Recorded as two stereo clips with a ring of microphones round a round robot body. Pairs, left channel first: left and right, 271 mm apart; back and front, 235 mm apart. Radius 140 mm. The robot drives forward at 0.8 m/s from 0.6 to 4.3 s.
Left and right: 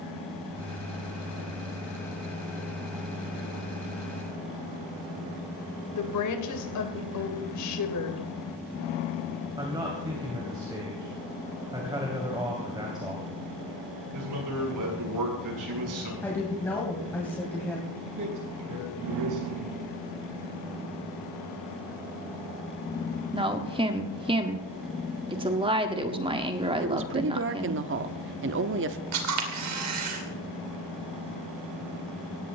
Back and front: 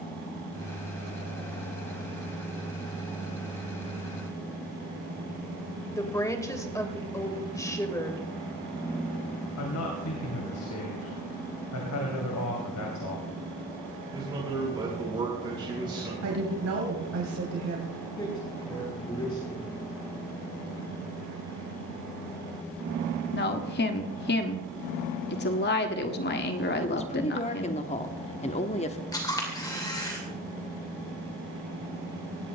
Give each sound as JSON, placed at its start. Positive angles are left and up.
{"t": 6.0, "sound": "a woman speaking", "azimuth_deg": 105, "distance_m": 3.0}
{"t": 9.6, "sound": "a man speaking", "azimuth_deg": -165, "distance_m": 3.0}
{"t": 14.1, "sound": "a man speaking", "azimuth_deg": -75, "distance_m": 7.0}
{"t": 16.2, "sound": "a woman speaking", "azimuth_deg": 10, "distance_m": 3.0}
{"t": 18.2, "sound": "a man speaking", "azimuth_deg": -105, "distance_m": 5.5}
{"t": 23.3, "sound": "a woman speaking", "azimuth_deg": -155, "distance_m": 1.5}
{"t": 26.8, "sound": "a woman speaking", "azimuth_deg": -120, "distance_m": 0.9}
{"t": 29.1, "sound": "a camera shutter", "azimuth_deg": -105, "distance_m": 2.5}